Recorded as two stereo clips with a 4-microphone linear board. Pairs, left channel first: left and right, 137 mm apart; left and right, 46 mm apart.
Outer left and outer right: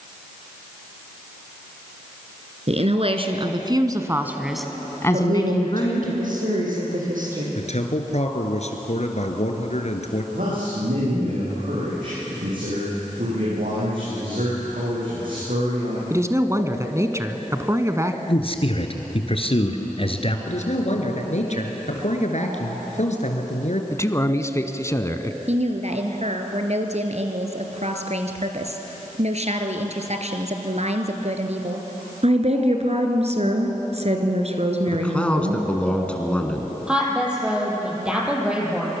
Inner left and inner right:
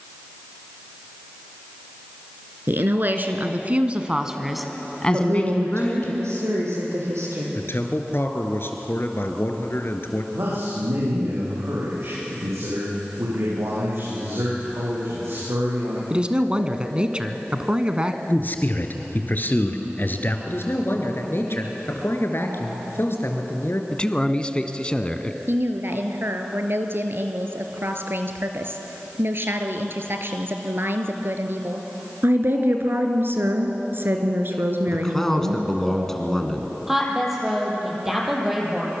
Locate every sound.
2.7 s a woman speaking: 50° right (ahead or behind), 2.5 m; by 6.1 s 45° left (ahead or behind), 2 m
5.1 s a woman speaking: 80° right, 7 m
7.5 s a man speaking: 55° left (ahead or behind), 2.5 m
10.3 s a man speaking: 80° right, 9.5 m
16.1 s a man speaking: 20° right (ahead or behind), 1.4 m
18.3 s a man speaking: 45° left (ahead or behind), 2 m
20.5 s a man speaking: 55° left (ahead or behind), 3 m
23.9 s a man speaking: 20° left (ahead or behind), 1.2 m
25.5 s a woman speaking: 55° right (ahead or behind), 2.5 m
32.2 s a woman speaking: 50° right (ahead or behind), 2.5 m
34.9 s a man speaking: 10° left (ahead or behind), 2 m
36.9 s a woman speaking: 10° right (ahead or behind), 6 m